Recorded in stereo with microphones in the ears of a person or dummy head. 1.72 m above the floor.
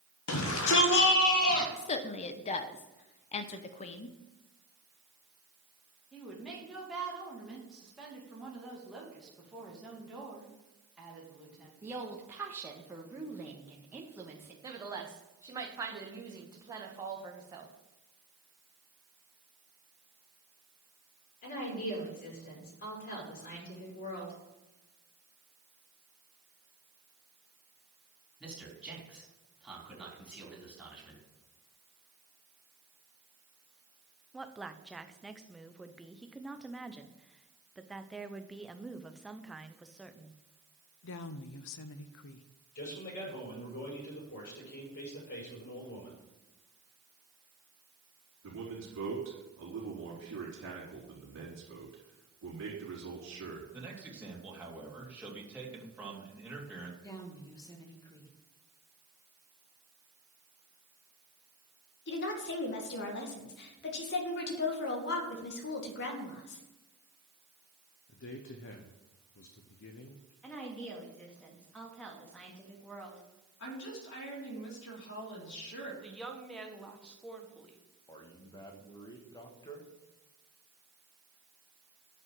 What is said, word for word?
To war! Certainly it does, answered the queen. He would make no bad ornament suspended from one of those locusts before his own door, added the lieutenant. The old passion for ruling and influencing. Nevertheless, she might find it amusing to plan a fall for herself. An ideal existence, I'll tell the scientific world. Mister Jenks, Tom could not conceal his astonishment. What Blackjack's next move would be he could not imagine, but that there would be a move of some kind was certain. Down the Yosemite Creek. Just when they got home and were going into the porch, they came face to face with an old woman. The woman's vote, a little more puritanical than the men's vote, will make the result sure. The next example, however, shall be taken from an interference down the Yosemite Creek. She did not say we must do our lessons, but she said we were to go for a walk with Miss Houle to Grandmama's. The day to him was the beginning. An ideal existence, I'll tell the scientific world. I'm just ironing Mister Holland's shirt. The young man laughed scornfully. Are you that worried, Doctor?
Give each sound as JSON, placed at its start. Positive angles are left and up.
{"t": 0.3, "sound": "a shout", "side_deg": 85, "distance_m": 2.0}
{"t": 1.8, "sound": "a woman speaking", "side_deg": 30, "distance_m": 0.8}
{"t": 6.1, "sound": "a woman speaking", "side_deg": -5, "distance_m": 2.5}
{"t": 11.8, "sound": "a woman speaking", "side_deg": -10, "distance_m": 1.3}
{"t": 14.6, "sound": "a woman speaking", "side_deg": -20, "distance_m": 1.7}
{"t": 21.4, "sound": "a woman speaking", "side_deg": 45, "distance_m": 5.5}
{"t": 28.4, "sound": "a man speaking", "side_deg": -5, "distance_m": 4.0}
{"t": 34.3, "sound": "a woman speaking", "side_deg": 0, "distance_m": 0.6}
{"t": 41.0, "sound": "a woman speaking", "side_deg": 60, "distance_m": 0.7}
{"t": 42.8, "sound": "a man speaking", "side_deg": 55, "distance_m": 6.0}
{"t": 48.4, "sound": "a man speaking", "side_deg": -70, "distance_m": 4.0}
{"t": 53.7, "sound": "a man speaking", "side_deg": -10, "distance_m": 2.5}
{"t": 57.0, "sound": "a woman speaking", "side_deg": 20, "distance_m": 2.0}
{"t": 62.1, "sound": "a woman speaking", "side_deg": 55, "distance_m": 2.0}
{"t": 68.1, "sound": "a man speaking", "side_deg": 60, "distance_m": 0.9}
{"t": 70.4, "sound": "a woman speaking", "side_deg": 5, "distance_m": 2.0}
{"t": 73.6, "sound": "a woman speaking", "side_deg": 65, "distance_m": 3.5}
{"t": 76.0, "sound": "a woman speaking", "side_deg": 0, "distance_m": 1.5}
{"t": 78.1, "sound": "a man speaking", "side_deg": 15, "distance_m": 1.7}